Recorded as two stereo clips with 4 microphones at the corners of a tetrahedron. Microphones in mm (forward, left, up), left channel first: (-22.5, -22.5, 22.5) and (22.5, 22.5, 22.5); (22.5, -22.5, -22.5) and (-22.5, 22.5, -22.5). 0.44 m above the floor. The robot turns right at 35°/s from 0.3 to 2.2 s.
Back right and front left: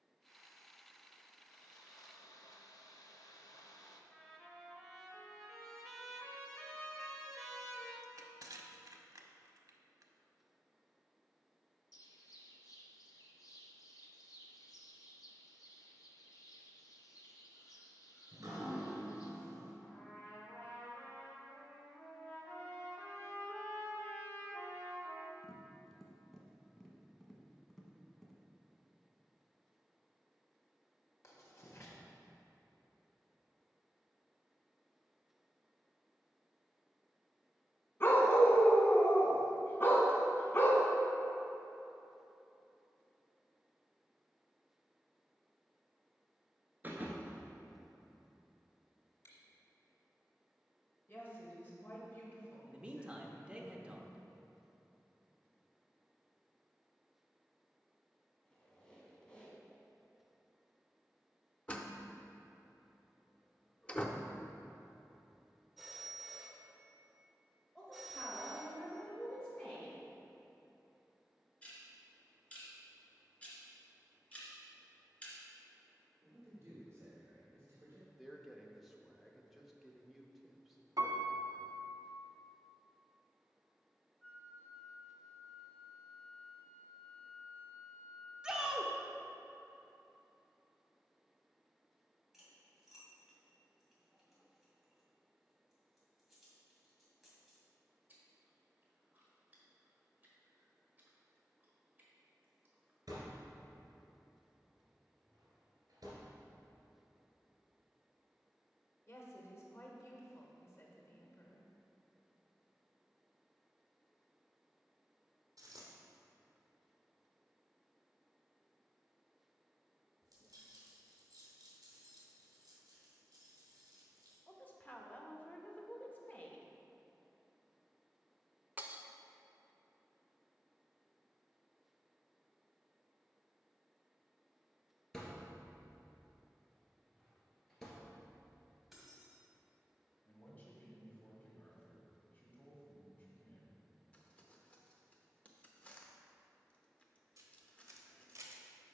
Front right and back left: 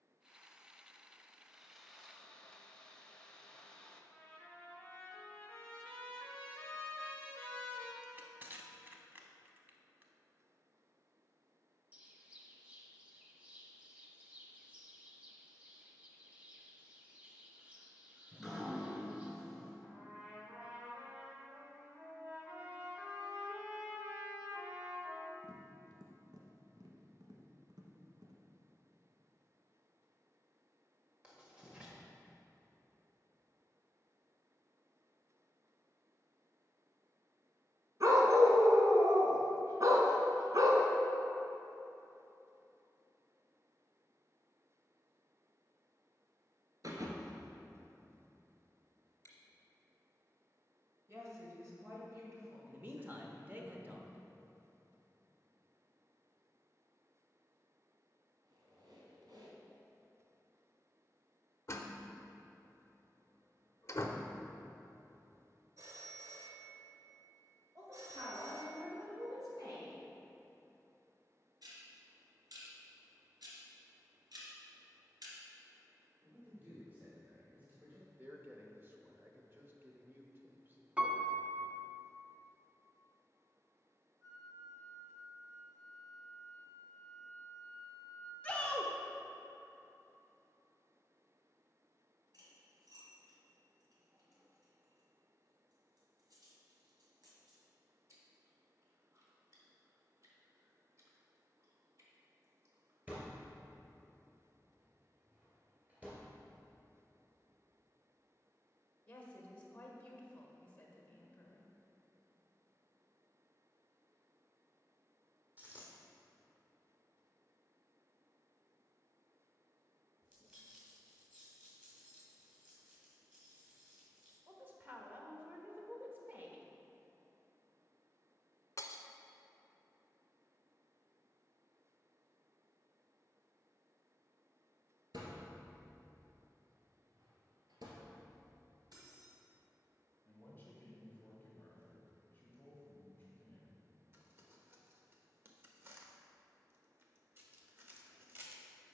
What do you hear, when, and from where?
1.5 s sawing: 145° right, 0.7 m; by 4.0 s 120° right, 0.7 m
4.1 s a trumpet: 70° right, 1.3 m
8.0 s crushing: 75° left, 0.7 m
11.9 s a bird: 155° right, 0.9 m
18.3 s dripping: 50° left, 2 m
19.8 s a trumpet: 170° right, 1.4 m
25.4 s tapping: 140° left, 1.0 m
31.2 s writing: 160° right, 1.5 m
38.0 s a dog barking: 170° left, 1.0 m
46.8 s a thud: 105° left, 1.0 m
49.2 s chewing: 95° right, 1.7 m
51.1 s a woman speaking: 170° left, 1.9 m
52.7 s a man speaking: 105° left, 0.9 m
58.5 s a squeak: 145° left, 1.4 m
61.7 s a door slam: 70° right, 0.6 m
65.8 s a phone ringing: 130° left, 1.1 m
67.8 s a woman speaking: 150° left, 2.5 m
71.6 s ticking: 155° left, 1.9 m
76.2 s a man speaking: 75° left, 1.7 m
78.2 s a man speaking: 135° left, 0.8 m
81.0 s a piano: 65° left, 0.7 m
84.2 s a flute: 150° left, 2.0 m
88.4 s a shout: 15° right, 0.9 m
92.3 s cutlery clinking: 130° left, 2 m
98.1 s chewing: 105° left, 1.5 m
103.1 s a thud: 65° left, 2.5 m
109.1 s a woman speaking: 105° right, 1.4 m
115.6 s a dropped coin: 65° left, 1.6 m
120.2 s keys jangling: 60° left, 2.5 m
124.5 s a woman speaking: 175° left, 0.9 m
128.8 s breaking glass: 15° right, 0.5 m
135.1 s a thud: 140° left, 1.7 m
138.9 s keys jangling: 130° left, 2.0 m
140.2 s a man speaking: 90° right, 1.5 m
144.1 s crumpling: 165° left, 0.8 m
147.4 s a camera shutter: 80° left, 1.1 m